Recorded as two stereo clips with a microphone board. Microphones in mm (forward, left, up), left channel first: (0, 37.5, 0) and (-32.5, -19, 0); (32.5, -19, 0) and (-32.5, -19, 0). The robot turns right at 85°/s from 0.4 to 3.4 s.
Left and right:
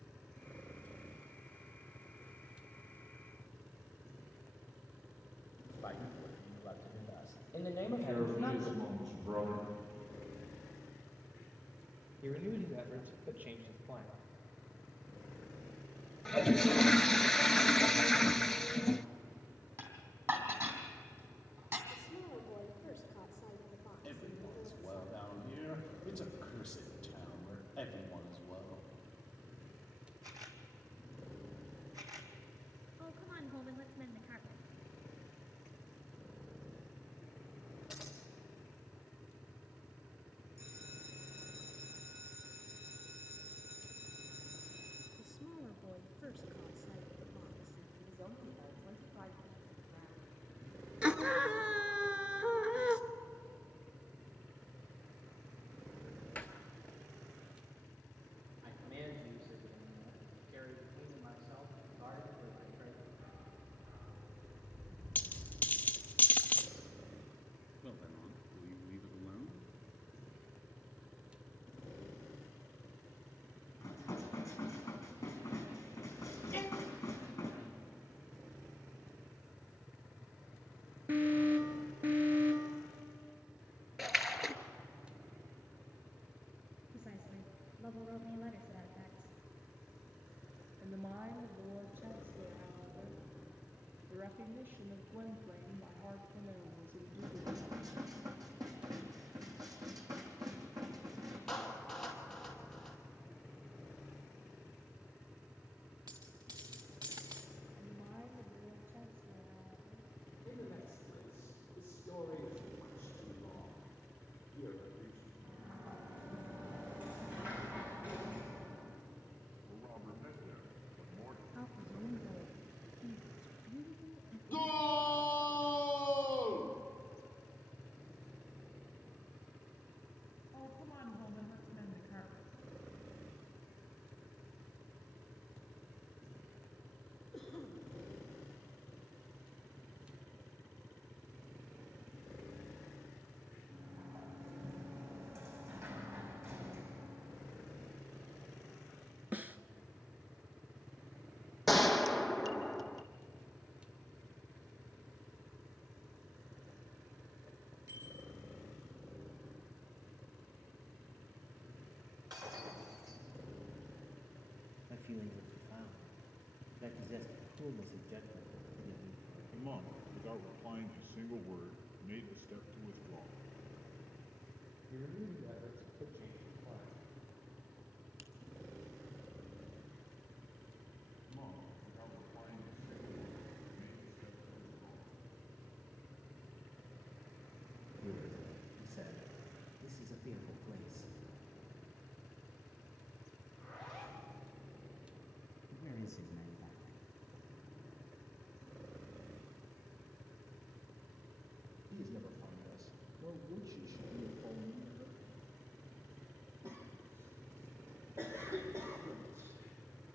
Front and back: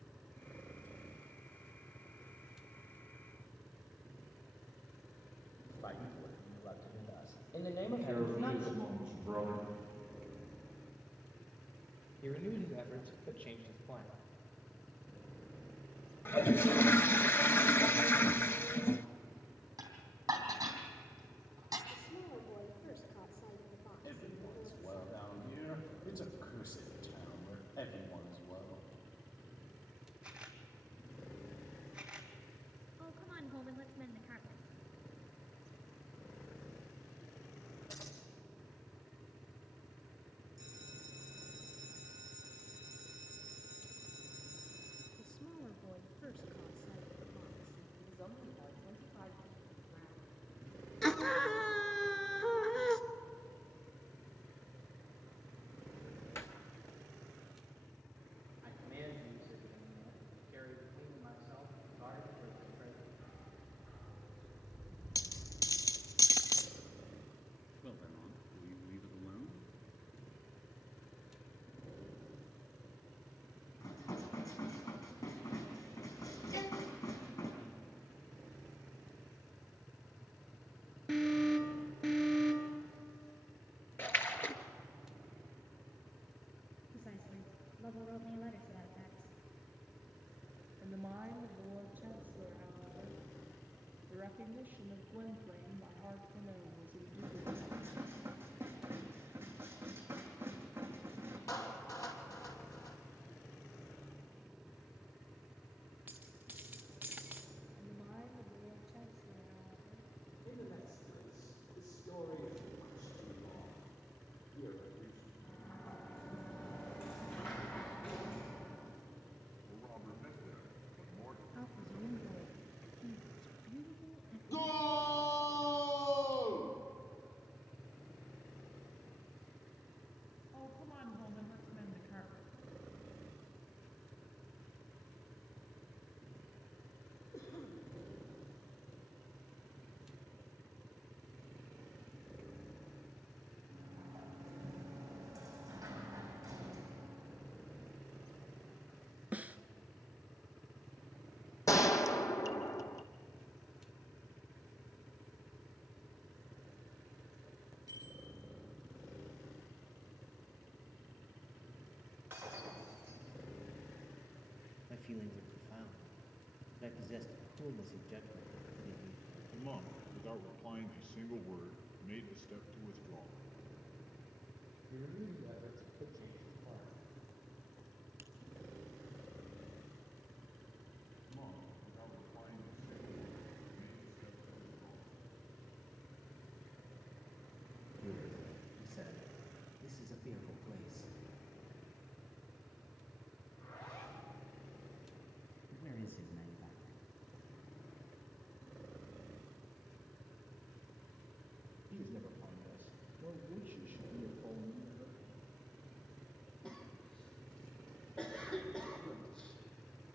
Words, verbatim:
In the name of heaven, is among his brother. He renewed his efforts, but changed his plan. The smaller boy first caught sight of the fox. Everyone's well down here. It's a cursed town where everyone is well. Oh, come on, Holman, let's mend the carpet. First caught sight of the fox. It was only about twenty-five feet from the ground. I command you, said the young man, to carry the king and myself to the garden where my treasure is. Well then, on. Will you leave it alone? Lovell wrote me a letter to that effect. In the mind of the Lord Chancellor, however, the recognition of Gwynplaine by Hardquanonne was indubitable. In the mind of the Lord Chancellor, however, in the next place, the story is much too long. Here are brief. Alpha's own boy. He was beautiful and... Goal! Oh, come on, Holman, let's mend the carpet. My feelings are profound, but I possessed the coolness of judgment that fitted me for... The monk, without replying a single word, made the step to withdraw. He renewed his efforts, but changed his plan. The monk, without replying a single word, made the step to withdraw. Here is it, he said. This is a fearful place. Where is his manufactory? He has never harmed us, nor would she should we have fallen into her.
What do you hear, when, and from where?
5.7 s a man speaking: 15° left, 4 m
7.8 s a man speaking: 105° right, 7 m
12.2 s a man speaking: 60° right, 2.5 m
16.2 s a toilet flushing: 20° right, 0.6 m
19.8 s dishes clattering: 170° right, 3 m
21.9 s a woman speaking: 10° left, 3 m
24.0 s a man speaking: 10° right, 4.5 m
30.2 s a camera shutter: 105° right, 2 m
33.0 s a woman speaking: 120° right, 1.5 m
37.9 s scissors: 35° right, 3.5 m
40.6 s a bell: 160° right, 7 m
45.2 s a woman speaking: 40° right, 1.1 m
48.0 s a woman speaking: 60° right, 6 m
51.0 s a scream: 70° right, 1.2 m
56.4 s a door slam: straight ahead, 1.3 m
58.6 s a man speaking: 115° right, 8 m
63.1 s a dog barking: 70° right, 6.5 m
65.2 s a dropped coin: straight ahead, 0.8 m
67.8 s a man speaking: 20° right, 1.2 m
73.8 s dishes clattering: 20° left, 4.5 m
76.5 s a violin: 10° left, 0.8 m
81.1 s an alarm: 80° right, 2.5 m
84.0 s a splash: 35° right, 1.4 m
86.9 s a woman speaking: 60° right, 1.9 m
90.8 s a woman speaking: 140° right, 1.3 m
97.2 s dishes clattering: 125° right, 3.5 m
101.5 s a clap: 20° right, 3 m
106.1 s a dropped coin: 115° right, 1.3 m
107.8 s a woman speaking: 95° right, 1.9 m
110.4 s a man speaking: 5° left, 5 m
115.4 s a sliding door: 55° right, 5 m
119.7 s a man speaking: 75° right, 5.5 m
121.5 s a woman speaking: 70° right, 1.4 m
124.5 s a shout: 5° left, 3.5 m
130.5 s a woman speaking: 45° left, 1.8 m
137.3 s a cough: 25° right, 5 m
143.7 s a sliding door: 155° right, 5.5 m
149.3 s a snare drum: 145° right, 0.8 m
151.7 s a gunshot: 30° right, 0.9 m
157.9 s a bicycle bell: 150° right, 8.5 m
162.3 s breaking glass: 120° right, 9.5 m
164.9 s a man speaking: 85° right, 2 m
169.5 s a man speaking: 70° right, 2 m
174.9 s a man speaking: 165° right, 5.5 m
178.2 s a finger snap: 145° right, 1.5 m
181.2 s a man speaking: 15° left, 6.5 m
188.0 s a man speaking: 85° right, 4.5 m
193.5 s a zipper: 25° right, 5.5 m
195.7 s a man speaking: 30° left, 2.5 m
201.9 s a man speaking: 120° right, 3.5 m
206.6 s a cough: 75° right, 5 m